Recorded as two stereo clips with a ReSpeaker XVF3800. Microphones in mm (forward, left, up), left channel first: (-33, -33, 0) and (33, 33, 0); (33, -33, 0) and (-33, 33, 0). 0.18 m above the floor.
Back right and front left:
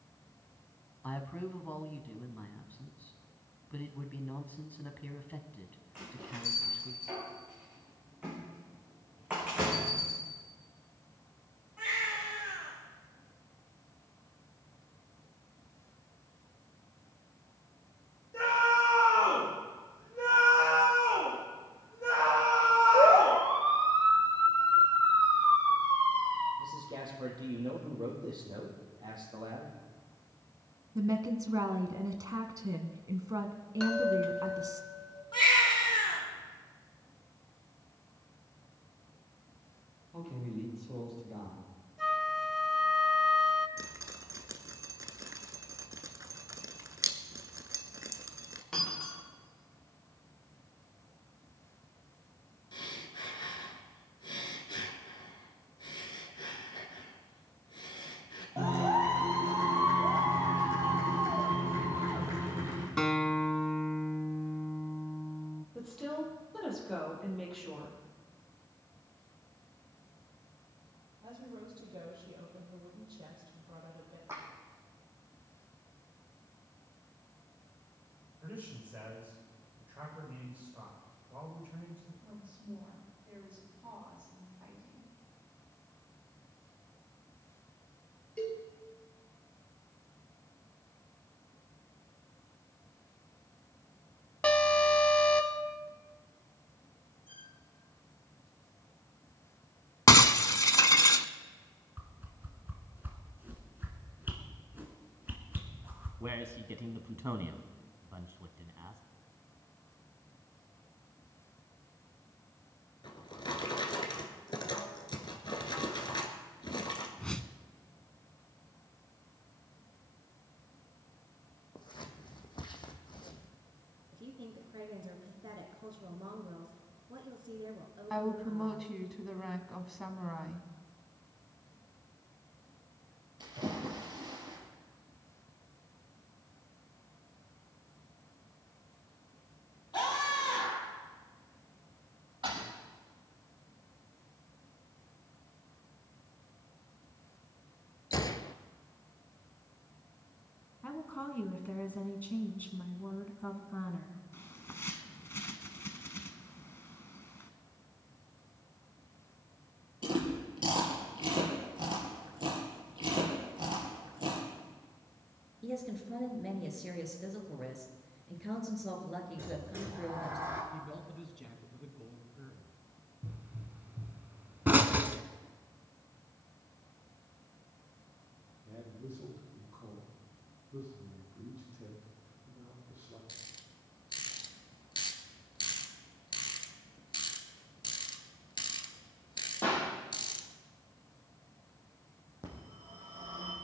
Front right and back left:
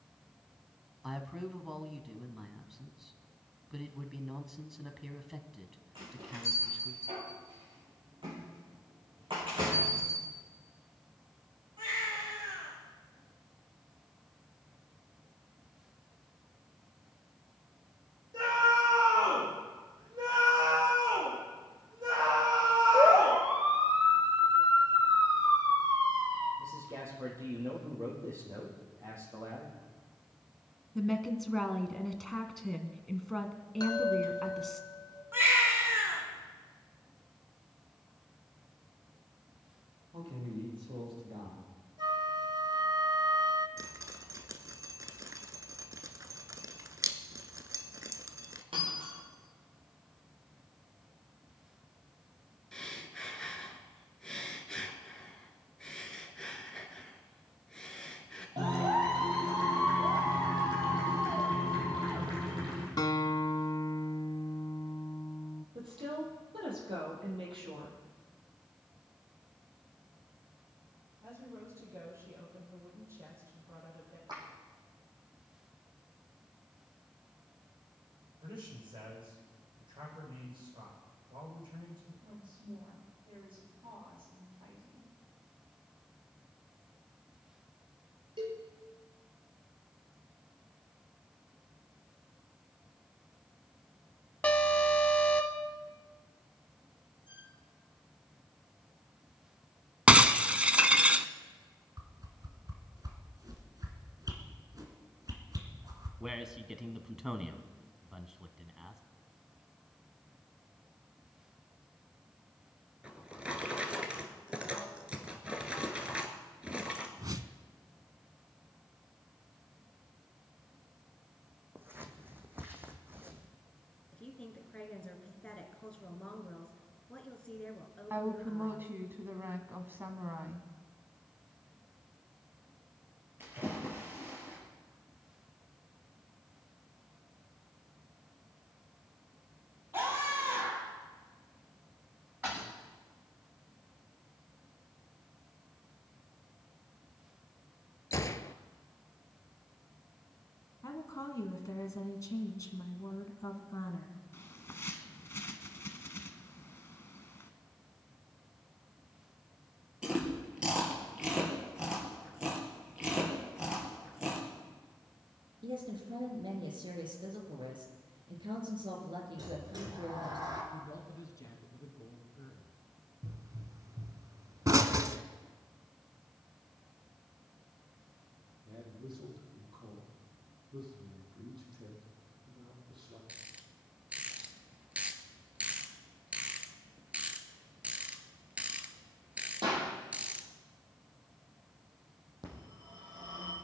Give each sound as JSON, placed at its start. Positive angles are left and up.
{"t": 1.0, "sound": "a man speaking", "azimuth_deg": -145, "distance_m": 1.2}
{"t": 6.0, "sound": "a bell", "azimuth_deg": 125, "distance_m": 7.0}
{"t": 11.8, "sound": "a baby crying", "azimuth_deg": 125, "distance_m": 9.5}
{"t": 18.3, "sound": "a scream", "azimuth_deg": 170, "distance_m": 8.0}
{"t": 22.9, "sound": "a siren", "azimuth_deg": -150, "distance_m": 4.5}
{"t": 26.6, "sound": "a man speaking", "azimuth_deg": 80, "distance_m": 5.0}
{"t": 30.9, "sound": "a woman speaking", "azimuth_deg": 40, "distance_m": 1.4}
{"t": 33.8, "sound": "a chime", "azimuth_deg": -55, "distance_m": 2.0}
{"t": 35.3, "sound": "a baby crying", "azimuth_deg": -160, "distance_m": 5.5}
{"t": 40.1, "sound": "a man speaking", "azimuth_deg": 135, "distance_m": 6.0}
{"t": 42.0, "sound": "a flute", "azimuth_deg": 130, "distance_m": 0.9}
{"t": 43.8, "sound": "dripping", "azimuth_deg": 90, "distance_m": 0.9}
{"t": 48.7, "sound": "breaking glass", "azimuth_deg": 145, "distance_m": 7.5}
{"t": 52.7, "sound": "breathing", "azimuth_deg": -125, "distance_m": 1.7}
{"t": 58.6, "sound": "a clap", "azimuth_deg": 105, "distance_m": 5.5}
{"t": 63.0, "sound": "a guitar", "azimuth_deg": -55, "distance_m": 0.7}
{"t": 65.8, "sound": "a woman speaking", "azimuth_deg": 135, "distance_m": 5.0}
{"t": 71.2, "sound": "a woman speaking", "azimuth_deg": 80, "distance_m": 6.0}
{"t": 74.3, "sound": "a clap", "azimuth_deg": 105, "distance_m": 7.5}
{"t": 78.4, "sound": "a man speaking", "azimuth_deg": 115, "distance_m": 9.0}
{"t": 82.2, "sound": "a woman speaking", "azimuth_deg": 120, "distance_m": 9.0}
{"t": 88.4, "sound": "a cowbell", "azimuth_deg": 150, "distance_m": 4.0}
{"t": 94.4, "sound": "an alarm", "azimuth_deg": -90, "distance_m": 1.0}
{"t": 97.3, "sound": "a squeak", "azimuth_deg": -65, "distance_m": 0.9}
{"t": 100.1, "sound": "breaking glass", "azimuth_deg": -155, "distance_m": 0.6}
{"t": 102.0, "sound": "a whoosh", "azimuth_deg": 105, "distance_m": 2.0}
{"t": 106.2, "sound": "a man speaking", "azimuth_deg": 55, "distance_m": 1.2}
{"t": 113.0, "sound": "a drawer", "azimuth_deg": -150, "distance_m": 1.6}
{"t": 117.2, "sound": "a whoosh", "azimuth_deg": 150, "distance_m": 0.8}
{"t": 121.8, "sound": "scissors", "azimuth_deg": -160, "distance_m": 1.5}
{"t": 124.1, "sound": "a woman speaking", "azimuth_deg": 30, "distance_m": 2.0}
{"t": 128.1, "sound": "a woman speaking", "azimuth_deg": 130, "distance_m": 1.4}
{"t": 133.4, "sound": "a splash", "azimuth_deg": 70, "distance_m": 3.5}
{"t": 139.9, "sound": "a scream", "azimuth_deg": -165, "distance_m": 6.0}
{"t": 142.4, "sound": "a thud", "azimuth_deg": 65, "distance_m": 6.5}
{"t": 148.1, "sound": "a gunshot", "azimuth_deg": -95, "distance_m": 0.7}
{"t": 150.8, "sound": "a woman speaking", "azimuth_deg": -70, "distance_m": 1.6}
{"t": 154.3, "sound": "a bird", "azimuth_deg": -90, "distance_m": 1.0}
{"t": 160.0, "sound": "chewing", "azimuth_deg": 55, "distance_m": 3.5}
{"t": 165.6, "sound": "a woman speaking", "azimuth_deg": 135, "distance_m": 3.5}
{"t": 169.4, "sound": "a sliding door", "azimuth_deg": 105, "distance_m": 2.5}
{"t": 170.7, "sound": "a man speaking", "azimuth_deg": -50, "distance_m": 2.0}
{"t": 173.2, "sound": "a pop", "azimuth_deg": 105, "distance_m": 0.7}
{"t": 178.7, "sound": "a man speaking", "azimuth_deg": 115, "distance_m": 6.0}
{"t": 183.3, "sound": "a rattle", "azimuth_deg": -150, "distance_m": 1.1}
{"t": 189.6, "sound": "a clap", "azimuth_deg": 160, "distance_m": 6.5}
{"t": 192.4, "sound": "a phone ringing", "azimuth_deg": 105, "distance_m": 5.0}